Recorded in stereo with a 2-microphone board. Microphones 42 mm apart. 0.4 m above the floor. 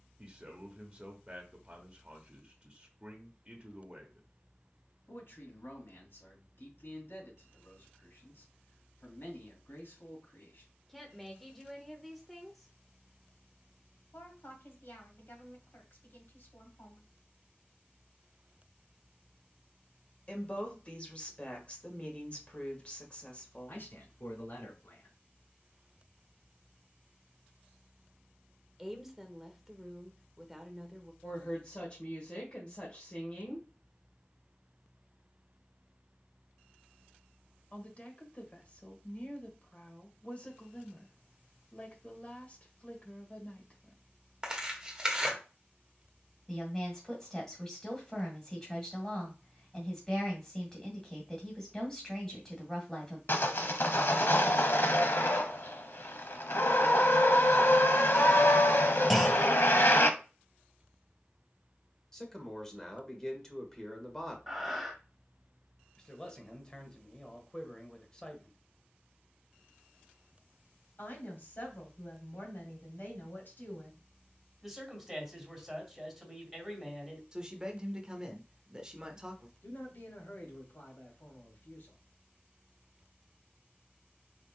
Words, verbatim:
He settled himself back upon his haunches to spring into the wagon. Poetry and romance are deeply indebted to the Rosicrucians for many a graceful creation. Can't Maggie do any of these things? Four o'clock is the hour the government clerks begin to swarm home. In both these respects, the meetings proved successful. I stand for the latter plan. Ames then left the room without another word. Or heard such music and such singing. On the deck of the vessel, near the prow, was a glimmer, like the last flicker of a night lamp. The young man's footsteps were still firm as he trudged along, and his bearings seemed to indicate that he was no stranger to the rough life of... Sycamores now begin to appear in the bottom. Mister Lessingham turned to me, all quivering with excitement. I know several who have more money than they know what to do with. The circumstances were such as to leave every man in... So she begged him to come in, that she might talk with him. Do not be in a hurry to reply by a formal refusal.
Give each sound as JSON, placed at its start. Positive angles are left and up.
{"t": 0.2, "sound": "a man speaking", "side_deg": -25, "distance_m": 1.1}
{"t": 5.0, "sound": "a man speaking", "side_deg": 65, "distance_m": 2.5}
{"t": 10.9, "sound": "a woman speaking", "side_deg": 5, "distance_m": 0.8}
{"t": 14.1, "sound": "a woman speaking", "side_deg": 65, "distance_m": 2.0}
{"t": 20.3, "sound": "a woman speaking", "side_deg": 30, "distance_m": 1.7}
{"t": 23.7, "sound": "a man speaking", "side_deg": 60, "distance_m": 3.0}
{"t": 28.8, "sound": "a woman speaking", "side_deg": -10, "distance_m": 1.0}
{"t": 31.2, "sound": "a woman speaking", "side_deg": 30, "distance_m": 1.6}
{"t": 37.7, "sound": "a woman speaking", "side_deg": 35, "distance_m": 1.4}
{"t": 44.4, "sound": "tearing paper", "side_deg": -20, "distance_m": 1.4}
{"t": 46.5, "sound": "a woman speaking", "side_deg": 15, "distance_m": 1.9}
{"t": 53.3, "sound": "sawing", "side_deg": 65, "distance_m": 0.8}
{"t": 59.1, "sound": "a clunk", "side_deg": -5, "distance_m": 0.8}
{"t": 62.1, "sound": "a man speaking", "side_deg": 10, "distance_m": 1.5}
{"t": 64.5, "sound": "breathing", "side_deg": -5, "distance_m": 1.2}
{"t": 66.0, "sound": "a man speaking", "side_deg": 20, "distance_m": 1.3}
{"t": 71.0, "sound": "a woman speaking", "side_deg": 55, "distance_m": 2.5}
{"t": 74.6, "sound": "a man speaking", "side_deg": -5, "distance_m": 2.0}
{"t": 77.3, "sound": "a man speaking", "side_deg": -20, "distance_m": 0.8}
{"t": 79.6, "sound": "a man speaking", "side_deg": 60, "distance_m": 2.5}